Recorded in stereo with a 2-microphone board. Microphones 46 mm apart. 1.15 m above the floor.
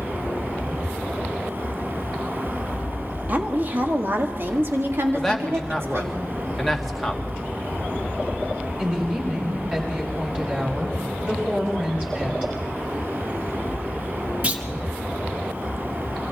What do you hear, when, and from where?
3.3 s a woman speaking: 40° right (ahead or behind), 1.8 m; by 6.1 s 70° right (ahead or behind), 3 m
5.1 s a man speaking: 5° left (ahead or behind), 2 m
8.8 s a woman speaking: 25° right (ahead or behind), 9 m
14.4 s a clunk: 30° right (ahead or behind), 1.2 m